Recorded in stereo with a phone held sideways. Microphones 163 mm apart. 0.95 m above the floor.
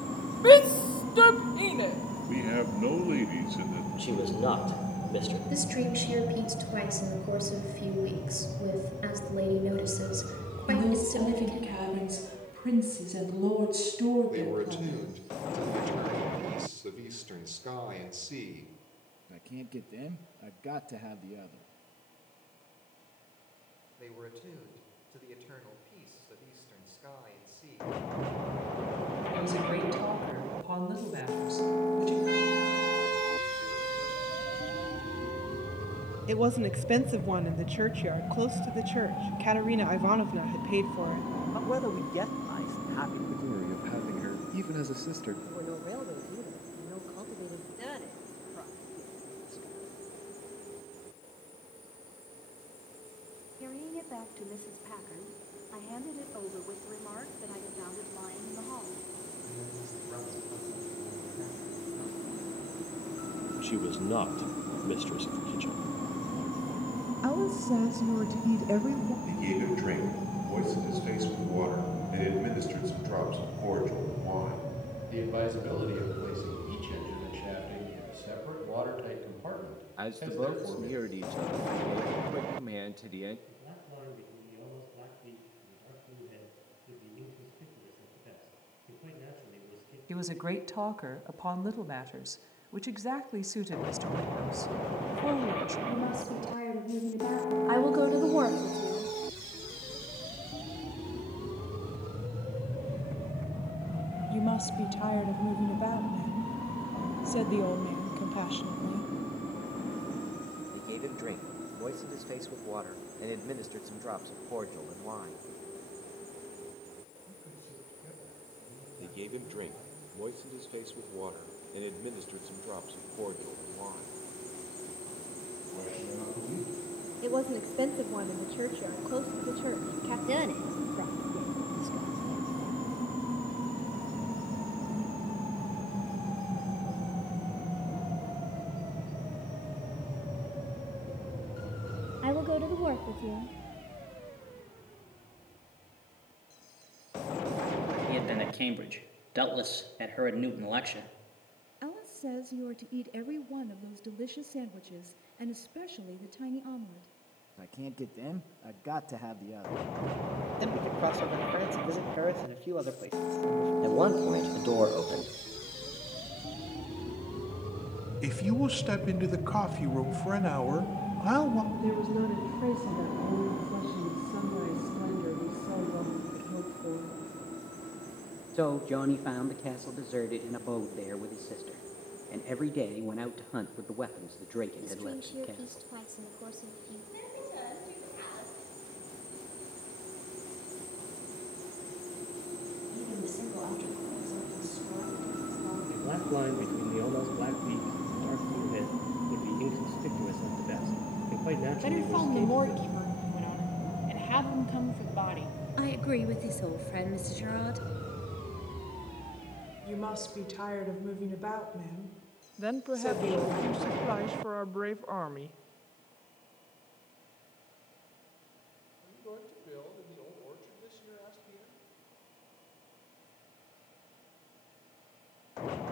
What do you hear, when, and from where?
0.4 s a shout: 25° left (ahead or behind), 0.8 m; by 2.0 s 35° left (ahead or behind), 1.5 m
2.3 s a man speaking: 75° right (ahead or behind), 1.5 m
3.9 s a man speaking: 35° left (ahead or behind), 4 m
5.5 s a woman speaking: 65° right (ahead or behind), 4 m
10.7 s a woman speaking: 70° right (ahead or behind), 8.5 m
14.3 s a man speaking: 50° right (ahead or behind), 3 m
19.3 s a man speaking: 70° right (ahead or behind), 0.7 m
24.0 s a man speaking: 10° right (ahead or behind), 4.5 m
29.3 s a woman speaking: 80° right, 6.5 m
32.2 s a trumpet: 75° right (ahead or behind), 7 m
36.3 s a woman speaking: 45° right (ahead or behind), 0.6 m
41.5 s a man speaking: 15° left (ahead or behind), 0.6 m
43.3 s a man speaking: 70° right (ahead or behind), 1.0 m
45.5 s a woman speaking: 25° right (ahead or behind), 1.2 m
47.8 s a woman speaking: 5° left (ahead or behind), 1.8 m
53.6 s a woman speaking: 10° left (ahead or behind), 2.0 m
59.4 s a man speaking: 20° right (ahead or behind), 7.5 m
63.6 s a man speaking: 40° left (ahead or behind), 0.7 m
67.2 s a woman speaking: 20° right (ahead or behind), 0.9 m
69.2 s a man speaking: 70° right (ahead or behind), 6 m
75.1 s a man speaking: 55° right (ahead or behind), 6 m
80.0 s a man speaking: 25° right (ahead or behind), 0.8 m
83.5 s a man speaking: 70° right (ahead or behind), 8 m
90.1 s a woman speaking: 20° right (ahead or behind), 1.1 m
95.9 s a woman speaking: 55° left (ahead or behind), 3 m
97.7 s a woman speaking: 20° right (ahead or behind), 2.5 m
104.3 s a woman speaking: 35° left (ahead or behind), 1.1 m
110.7 s a man speaking: 20° right (ahead or behind), 1.0 m
117.3 s a man speaking: 15° left (ahead or behind), 6.5 m
119.0 s a man speaking: 35° right (ahead or behind), 1.1 m
125.7 s a man speaking: 5° left (ahead or behind), 9.5 m
127.2 s a woman speaking: 35° right (ahead or behind), 1.0 m
130.3 s a woman speaking: 50° right (ahead or behind), 0.6 m
142.2 s a woman speaking: 45° right (ahead or behind), 0.6 m
148.1 s a man speaking: 70° right (ahead or behind), 1.8 m
151.8 s a woman speaking: 70° right (ahead or behind), 1.1 m
157.6 s a man speaking: 15° right (ahead or behind), 0.7 m
160.6 s a man speaking: 40° right (ahead or behind), 1.4 m
163.8 s a man speaking: 35° right (ahead or behind), 1.4 m
168.2 s a man speaking: centre (ahead or behind), 1.6 m
171.7 s a woman speaking: 70° right (ahead or behind), 1.5 m
178.5 s a man speaking: 10° left (ahead or behind), 1.1 m
184.8 s a woman speaking: 30° right (ahead or behind), 1.8 m
187.1 s a woman speaking: 80° left, 6.5 m
192.9 s a woman speaking: 35° right (ahead or behind), 7.5 m
195.9 s a man speaking: 60° right (ahead or behind), 1.5 m
201.8 s a woman speaking: 50° left (ahead or behind), 1.8 m
205.8 s a woman speaking: 75° left (ahead or behind), 1.2 m
209.8 s a woman speaking: 5° left (ahead or behind), 4 m
212.6 s a woman speaking: 5° right (ahead or behind), 0.5 m
219.0 s a man speaking: 25° left (ahead or behind), 4.5 m